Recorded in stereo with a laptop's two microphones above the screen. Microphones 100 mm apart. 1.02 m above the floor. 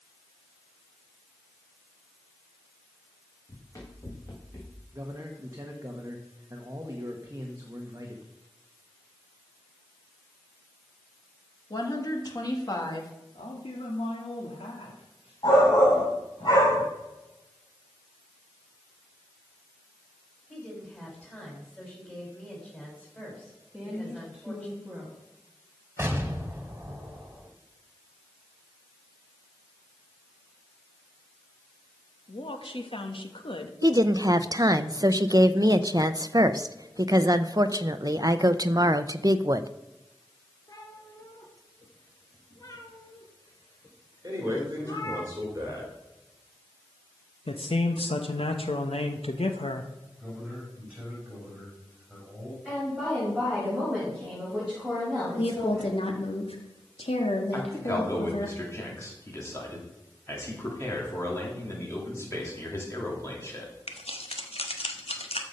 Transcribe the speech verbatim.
Governor, lieutenant governor, and all the Europeans were invited. one hundred twenty-five. I'll give him my old hat. He didn't have time, so she gave me a chance first. Because I'm tortured broke. Walk, she found she could. He didn't have time, so she gave me a chance first, because unfortunately I go tomorrow to Bigwood. Anyway, things are not so bad. It seemed such a natural name to give her. Governor, lieutenant governor, and all. And by and by the moment came of which Coronel... Leopold did not move. Terror led her. I think I'll go with Mister Jenks, he decided, as he prepared for a landing in the open space near his aeroplane shed.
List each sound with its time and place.
3.5 s running footsteps: 30° left (ahead or behind), 4.5 m
4.9 s a man speaking: 35° right (ahead or behind), 1.1 m
11.7 s a woman speaking: 40° left (ahead or behind), 1.6 m
13.3 s a man speaking: 75° left (ahead or behind), 1.8 m
15.4 s a shout: 50° left (ahead or behind), 6.5 m
20.5 s a woman speaking: 15° left (ahead or behind), 5 m
23.7 s a woman speaking: 15° right (ahead or behind), 1.4 m
26.0 s an explosion: 20° right (ahead or behind), 1.8 m
32.3 s a woman speaking: 60° left (ahead or behind), 1.4 m
33.8 s a woman speaking: 40° right (ahead or behind), 0.6 m
40.7 s a cat meowing: 35° left (ahead or behind), 2.5 m
44.2 s a man speaking: 30° right (ahead or behind), 3 m
47.5 s a man speaking: 75° left (ahead or behind), 0.9 m
50.2 s a man speaking: 10° right (ahead or behind), 6 m
52.6 s a woman speaking: 5° right (ahead or behind), 5 m
55.4 s a woman speaking: 75° left (ahead or behind), 1.7 m
57.5 s a man speaking: 25° left (ahead or behind), 2 m
63.9 s keys jangling: 80° left, 1.1 m